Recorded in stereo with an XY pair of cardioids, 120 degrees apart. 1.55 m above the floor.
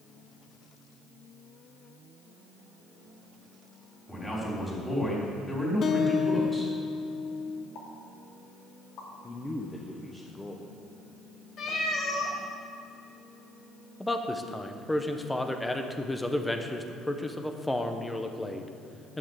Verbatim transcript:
When Alfred was a boy, there were no printed books. He knew that he reached a goal. About this time, Pershing's father added to his other ventures the purchase of a farm near Laclede.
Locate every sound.
4.1 s a man speaking: 10° left, 4 m
5.8 s a guitar: 45° left, 0.7 m
7.8 s a pop: 70° left, 2.5 m
9.2 s a man speaking: 10° left, 0.9 m
11.6 s a cat meowing: 50° left, 3.5 m
14.0 s a man speaking: 10° left, 0.8 m